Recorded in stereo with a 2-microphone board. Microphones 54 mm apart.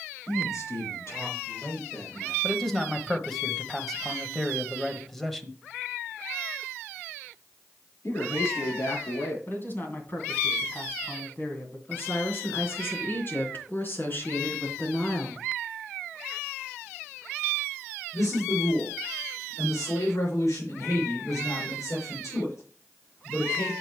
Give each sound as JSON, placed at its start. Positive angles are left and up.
{"t": 0.3, "sound": "a man speaking", "side_deg": 65, "distance_m": 6.0}
{"t": 2.4, "sound": "a man speaking", "side_deg": 5, "distance_m": 1.1}
{"t": 8.0, "sound": "a man speaking", "side_deg": 60, "distance_m": 6.0}
{"t": 9.5, "sound": "a man speaking", "side_deg": 40, "distance_m": 2.5}
{"t": 11.9, "sound": "a woman speaking", "side_deg": 40, "distance_m": 3.5}
{"t": 18.1, "sound": "a man speaking", "side_deg": 70, "distance_m": 5.0}